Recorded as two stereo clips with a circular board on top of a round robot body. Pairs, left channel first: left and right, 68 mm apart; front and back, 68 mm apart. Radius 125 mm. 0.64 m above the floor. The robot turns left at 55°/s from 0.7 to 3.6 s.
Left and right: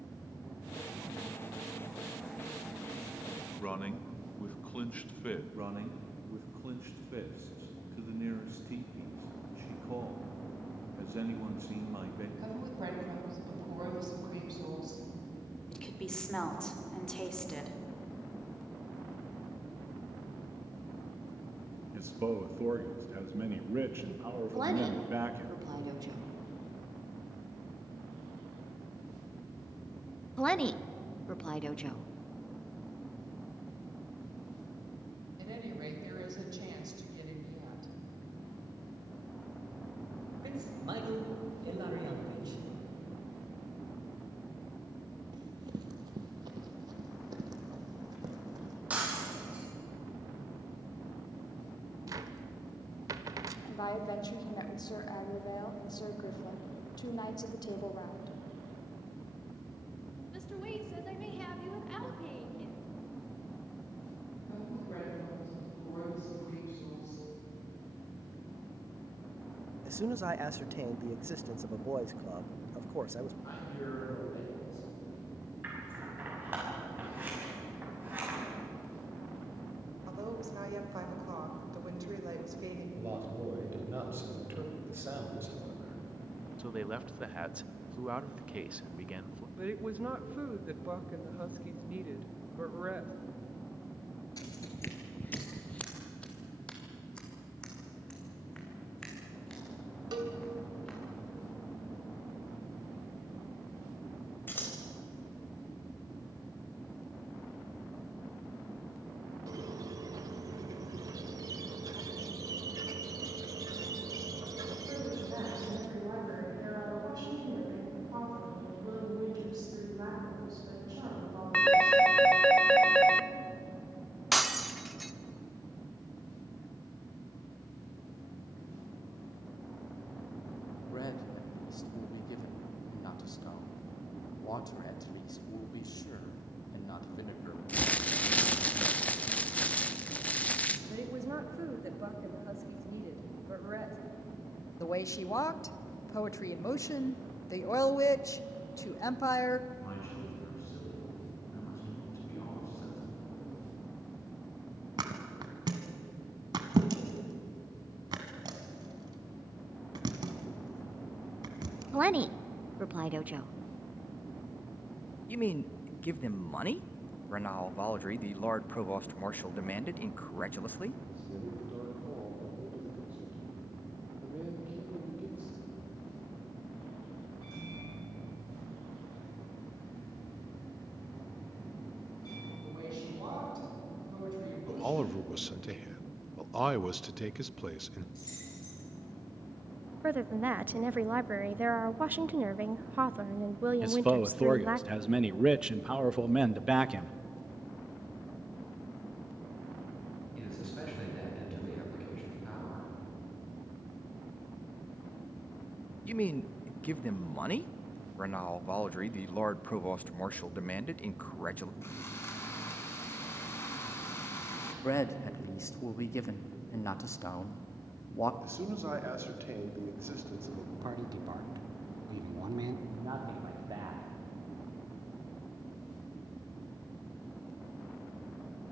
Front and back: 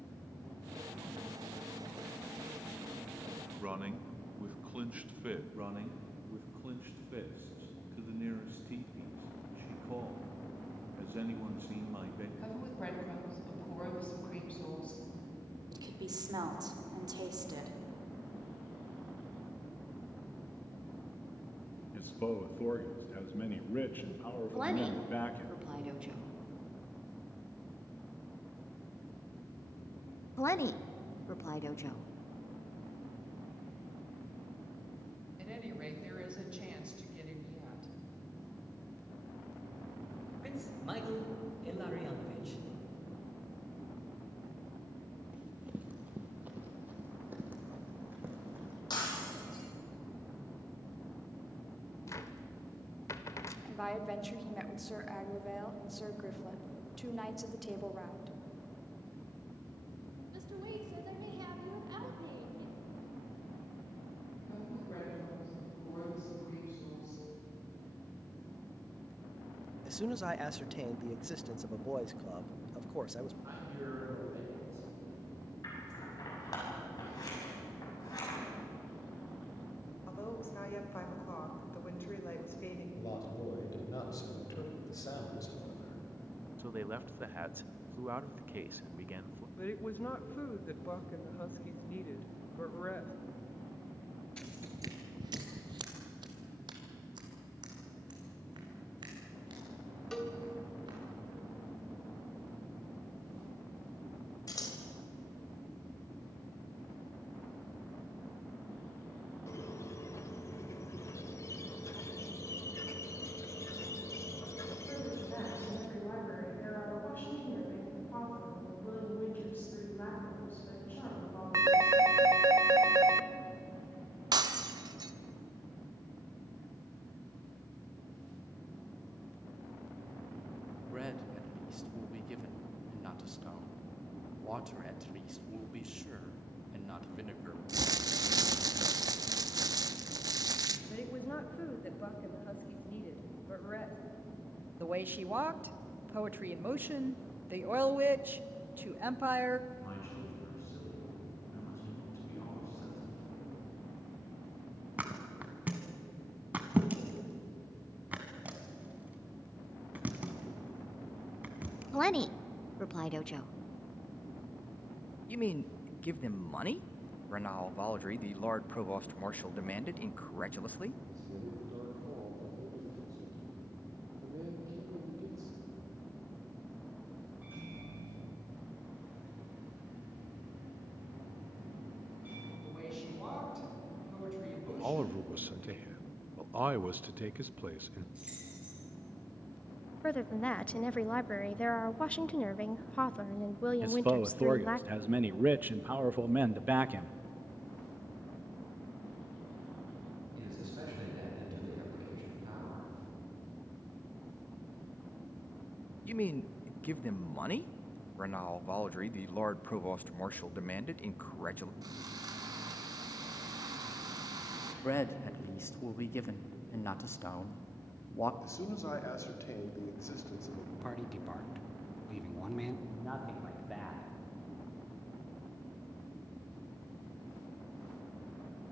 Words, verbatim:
Running with clenched fists. Running with clenched fists to the nearest teepees, she called. Has anyone seen my baby? Cover with breadcrumbs and pour over some cream sauce. It could be smelt and tasted. His foe, Thorgest, has many rich and powerful Plenty. men who back him. Replied Ojo. Plenty, replied Ojo. At any rate, there is a chance to get in yet. Prince Michael Ilarianovich. By adventure he met with Sir Agravale and Sir Griflet, two knights of the Table Round. Mister Wade says I may have you without paying him. Come with breadcrumbs, pour in some cream sauce. As soon as I ascertained the existence of a boys' club, of course I was... I'm your witness. Although it was not yet five o'clock, the wintry light was fading. The lost boy did not so interpret the sounds, however. So they left the hats, flew out of the case, and began flying. But it was not food that Buck and the Huskies needed, but rest. Bread, at least, will be given, and not a stone. Water, at least, will be sure, and not vinegar. But it was not food that Buck and the Huskies needed, but rest. The way she walked, poetry in motion, the oil witch, to empire. My children are silly. I must learn to be always sensible. Plenty, replied Ojo. You mean give them money? Renal Valdry, the Lord Provost Marshal, demanded incredulously. Oliver was sent to him, while I was to take his place in... Further than that, in every library there are Washington Irving, Hawthorne, and William His Winters. His foe, Thorgest, has many rich and powerful men to back him. It is especially adapted to the application of power. You mean give them money? Renal Valdry, the Lord Provost Marshal, demanded incredulously. Bread, at least, will be given, and not a stone. Walk. As soon as I ascertained the existence of a party debarked, leaving one man, nothing like that.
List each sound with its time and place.
3.6 s a man speaking: 135° left, 1.3 m
5.5 s a man speaking: 130° right, 1.2 m
12.4 s a woman speaking: 70° right, 5.5 m
15.7 s a woman speaking: 170° left, 3 m
21.9 s a man speaking: 55° right, 1.2 m
24.5 s a woman speaking: 105° right, 2.5 m
30.4 s a woman speaking: 20° left, 1.0 m
35.4 s a woman speaking: 105° right, 4 m
40.4 s a man speaking: 95° right, 4.5 m
45.3 s running footsteps: 110° right, 1.2 m; by 48.8 s 120° right, 3 m
48.9 s breaking glass: 20° right, 5.5 m
52.1 s a cupboard door: 50° right, 0.8 m
53.6 s a woman speaking: 90° left, 1.8 m
60.3 s a woman speaking: 170° left, 3 m
64.5 s a woman speaking: 45° left, 9 m
69.8 s a man speaking: 105° right, 0.6 m
73.4 s a man speaking: 130° left, 8.5 m
75.6 s scissors: 30° right, 7 m
80.1 s a woman speaking: 60° right, 3 m
83.0 s a man speaking: 35° right, 4.5 m
86.6 s a man speaking: 150° right, 0.7 m
89.6 s a woman speaking: 40° right, 1.3 m
94.4 s footsteps: 70° left, 0.6 m; by 101.0 s 170° left, 5.5 m
100.1 s a cowbell: 85° right, 3 m
104.5 s scissors: 30° left, 3 m
109.5 s a squeak: 50° right, 0.8 m
114.9 s a woman speaking: 60° right, 6 m
121.5 s a phone ringing: 160° left, 0.8 m
124.3 s breaking glass: straight behind, 1.1 m
130.9 s a man speaking: 95° left, 1.6 m
137.7 s crumpling: 160° left, 0.8 m
140.9 s a woman speaking: 60° right, 1.7 m
144.8 s a woman speaking: 120° left, 0.9 m
149.7 s a man speaking: 45° left, 9.5 m
155.0 s a thud: 110° right, 1.3 m
161.9 s a woman speaking: 65° right, 0.6 m
165.3 s a man speaking: 50° left, 0.5 m
171.1 s a man speaking: 155° right, 3 m
177.4 s a microwave: 115° left, 8 m
182.6 s a woman speaking: 95° right, 6.5 m
184.7 s a man speaking: 170° right, 0.5 m
188.2 s keys jangling: 105° left, 8.5 m
190.0 s a woman speaking: 60° right, 0.6 m
193.8 s a man speaking: 155° right, 0.6 m
200.3 s a man speaking: 170° left, 5 m
206.1 s a man speaking: 45° left, 0.6 m
211.8 s sawing: 145° left, 1.6 m
214.8 s a man speaking: 50° left, 1.0 m
218.4 s a man speaking: 40° right, 2 m
220.8 s a man speaking: 90° right, 1.6 m
222.9 s a man speaking: 90° right, 1.9 m